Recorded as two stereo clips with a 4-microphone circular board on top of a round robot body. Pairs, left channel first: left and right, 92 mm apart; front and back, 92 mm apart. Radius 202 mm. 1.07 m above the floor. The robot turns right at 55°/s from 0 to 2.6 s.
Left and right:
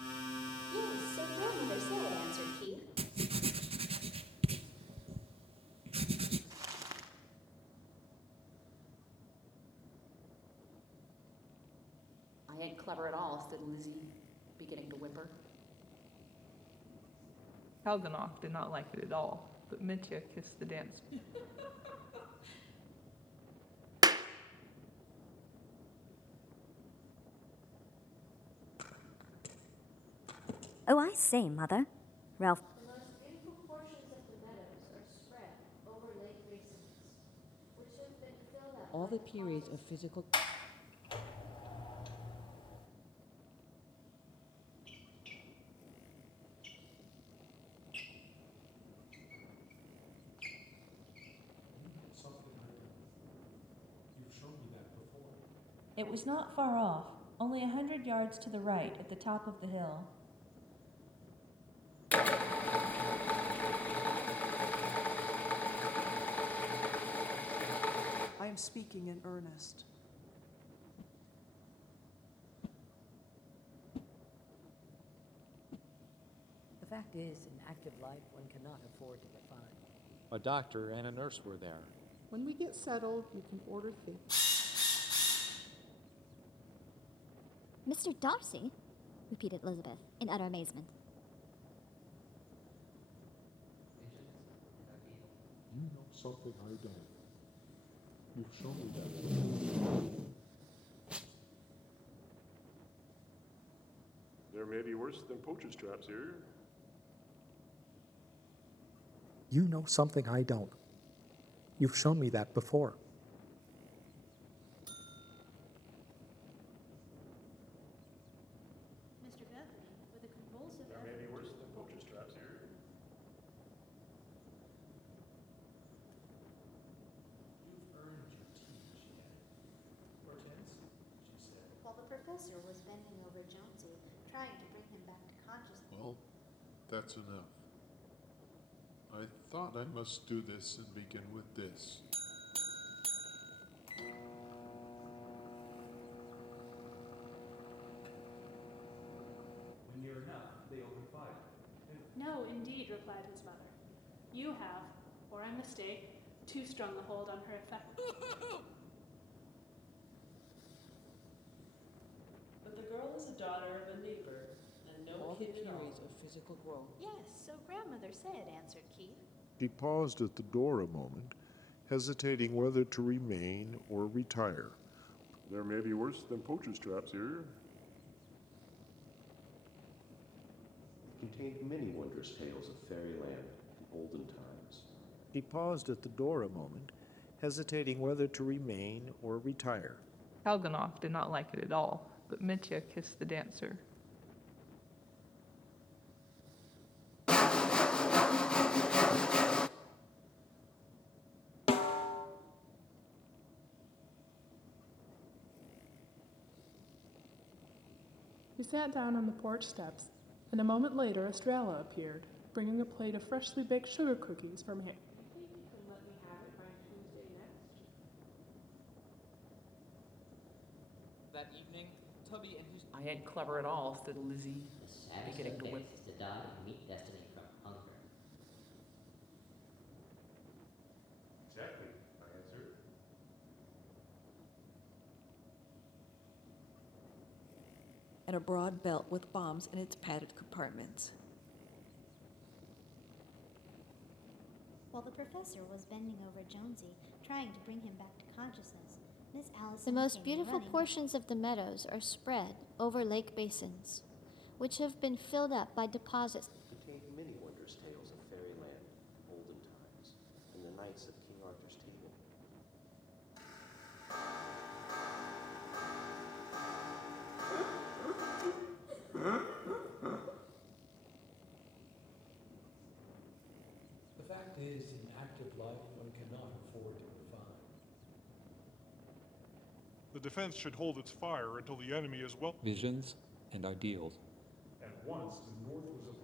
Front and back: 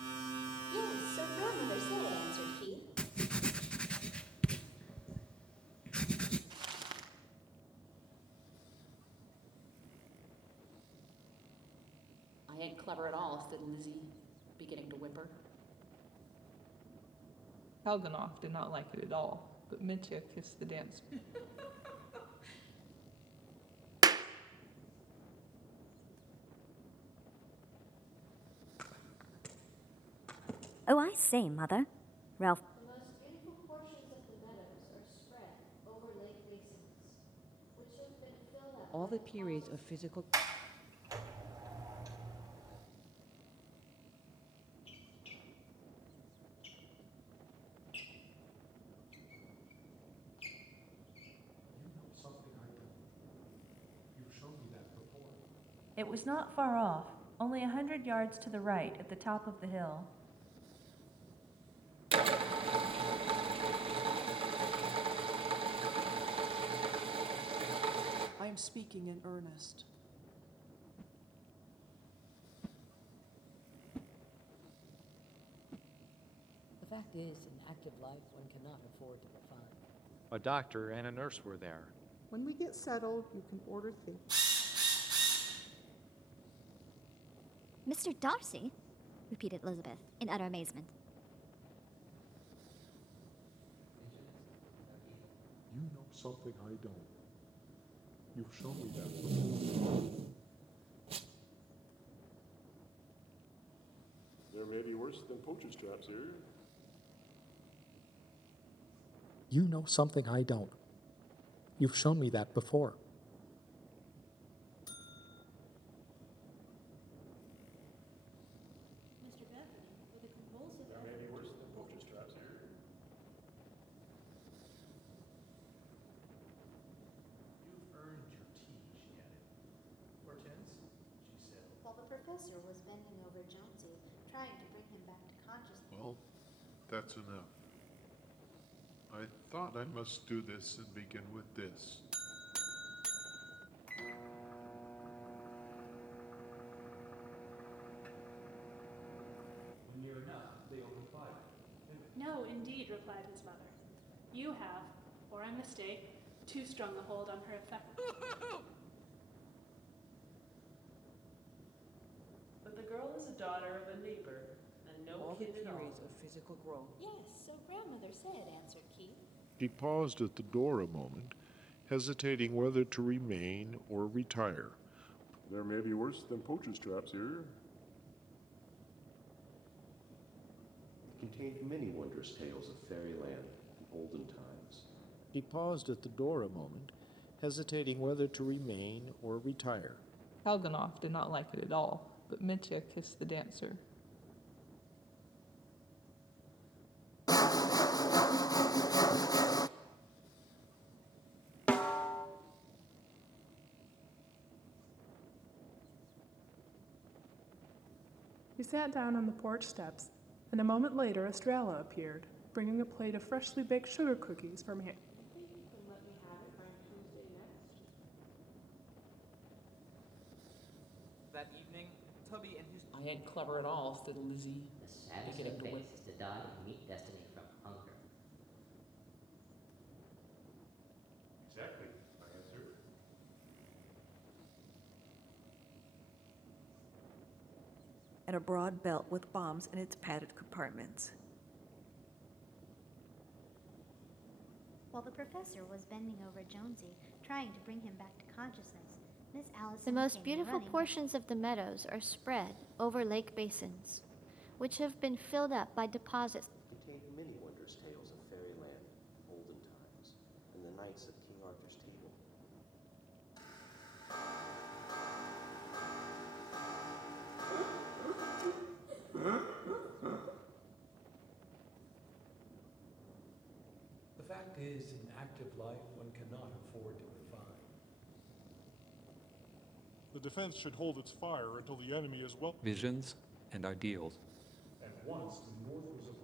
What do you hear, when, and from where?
0.7 s a woman speaking: 90° right, 5 m; by 2.9 s 15° left, 5 m
3.0 s writing: 80° right, 0.6 m
6.5 s crumpling: 140° right, 0.9 m
12.5 s a woman speaking: 140° right, 2.5 m
17.9 s a woman speaking: 160° right, 1.7 m
21.1 s a giggle: 85° left, 4 m
24.0 s a clap: 135° right, 0.8 m
28.8 s a thud: 80° left, 3 m
30.9 s a woman speaking: 50° left, 0.6 m
32.8 s a woman speaking: 40° left, 6.5 m
38.9 s a woman speaking: 80° left, 0.9 m
40.3 s a sliding door: 125° left, 2.0 m
44.9 s a squeak: 10° left, 1.3 m
51.7 s a man speaking: 105° left, 8.5 m
56.0 s a woman speaking: 110° right, 1.5 m
62.1 s a drill: 165° left, 2.5 m
68.4 s a woman speaking: 145° left, 1.5 m
71.0 s a whoosh: 80° left, 0.6 m
76.8 s a man speaking: 25° left, 1.6 m
80.3 s a man speaking: 105° right, 0.7 m
82.3 s a woman speaking: 50° right, 1.1 m
84.3 s a drill: 135° left, 9.5 m
87.9 s a woman speaking: 85° left, 0.5 m
94.0 s a man speaking: straight behind, 7.5 m
95.7 s a man speaking: 90° left, 1.9 m
98.6 s tape being pulled: 170° right, 0.8 m
104.5 s a man speaking: 5° right, 2.0 m
109.5 s a man speaking: 35° right, 0.5 m
114.9 s a buzzer: 45° right, 1.4 m
119.2 s a woman speaking: 175° left, 4 m
120.8 s a man speaking: 175° right, 7 m
127.6 s a man speaking: 100° left, 5 m
131.8 s a woman speaking: 45° left, 4.5 m
135.9 s a man speaking: 75° left, 1.8 m
142.1 s a buzzer: 100° right, 0.8 m
143.9 s a microwave: 75° left, 1.5 m
149.8 s a man speaking: 150° left, 6.5 m
152.2 s a woman speaking: 140° left, 4 m
158.0 s laughter: 80° left, 1.5 m
162.7 s a woman speaking: 110° left, 7 m
165.2 s a woman speaking: 120° left, 2.5 m
167.0 s a woman speaking: 5° right, 2 m
169.6 s a man speaking: 105° left, 0.6 m
175.5 s a man speaking: 35° right, 1.1 m
181.1 s a man speaking: 135° left, 2.5 m
185.3 s a man speaking: 35° left, 0.7 m
190.4 s a woman speaking: 15° right, 1.0 m
197.3 s sawing: 15° left, 0.8 m
201.7 s a snare drum: 75° left, 1.4 m
208.6 s a woman speaking: 125° right, 1.3 m
215.1 s a woman speaking: 45° left, 4.5 m
221.3 s a man speaking: 115° left, 2.5 m
222.9 s a woman speaking: 15° right, 1.9 m
224.8 s a man speaking: 120° left, 4.5 m
231.4 s a man speaking: 145° left, 10 m
238.3 s a woman speaking: 115° left, 0.9 m
244.9 s a woman speaking: 80° left, 1.8 m
249.9 s a woman speaking: 105° left, 0.8 m
256.6 s a man speaking: 50° left, 3 m
263.4 s a chime: 45° left, 7 m
267.5 s laughter: 175° left, 3.5 m
274.2 s a man speaking: 85° left, 6.5 m
280.1 s a man speaking: 15° left, 1.0 m
282.6 s a man speaking: 90° right, 0.8 m
284.8 s a man speaking: 160° right, 6 m